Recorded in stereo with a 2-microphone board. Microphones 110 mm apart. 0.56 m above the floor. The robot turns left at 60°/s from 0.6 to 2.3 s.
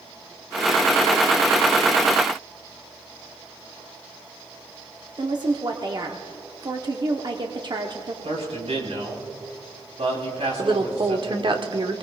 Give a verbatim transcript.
Then listen to what they are. For to you I give the charge of the... Thurston did know, but he passed... The little pole turned out to be a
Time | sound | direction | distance
5.2 | a woman speaking | 45° right (ahead or behind) | 0.9 m
8.2 | a man speaking | 80° right | 3 m
10.6 | a woman speaking | 50° right (ahead or behind) | 1.1 m